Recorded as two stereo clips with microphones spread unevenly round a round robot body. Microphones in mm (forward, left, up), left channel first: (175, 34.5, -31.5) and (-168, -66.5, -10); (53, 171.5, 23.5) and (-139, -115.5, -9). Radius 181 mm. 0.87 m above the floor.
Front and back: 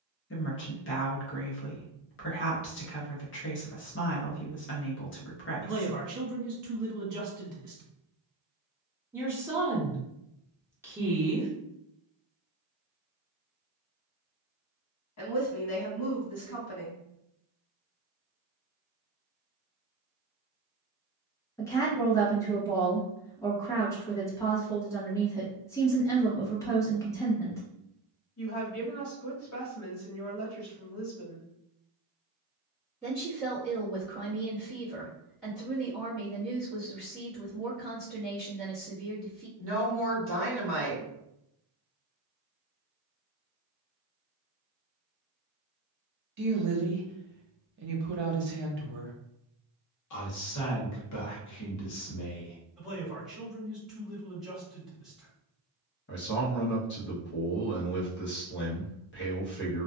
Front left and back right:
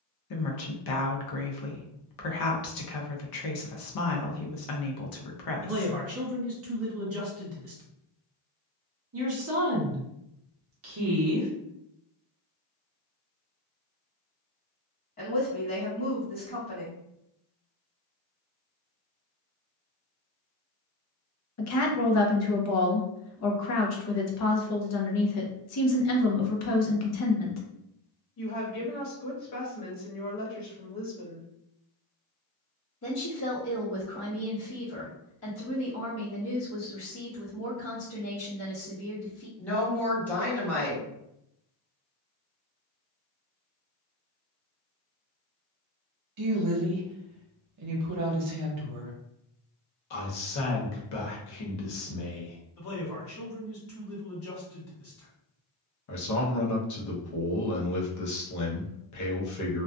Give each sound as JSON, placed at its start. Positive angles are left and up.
{"t": 0.3, "sound": "a woman speaking", "azimuth_deg": 65, "distance_m": 0.7}
{"t": 5.6, "sound": "a man speaking", "azimuth_deg": -140, "distance_m": 1.1}
{"t": 9.1, "sound": "a woman speaking", "azimuth_deg": -80, "distance_m": 0.6}
{"t": 15.2, "sound": "a woman speaking", "azimuth_deg": -5, "distance_m": 1.2}
{"t": 21.6, "sound": "a woman speaking", "azimuth_deg": 95, "distance_m": 0.7}
{"t": 28.4, "sound": "a woman speaking", "azimuth_deg": 50, "distance_m": 1.2}
{"t": 33.0, "sound": "a woman speaking", "azimuth_deg": 100, "distance_m": 1.1}
{"t": 39.6, "sound": "a woman speaking", "azimuth_deg": 145, "distance_m": 1.5}
{"t": 46.4, "sound": "a woman speaking", "azimuth_deg": -105, "distance_m": 0.8}
{"t": 50.1, "sound": "a man speaking", "azimuth_deg": 55, "distance_m": 1.0}
{"t": 52.8, "sound": "a man speaking", "azimuth_deg": 105, "distance_m": 1.6}
{"t": 56.1, "sound": "a man speaking", "azimuth_deg": 55, "distance_m": 0.8}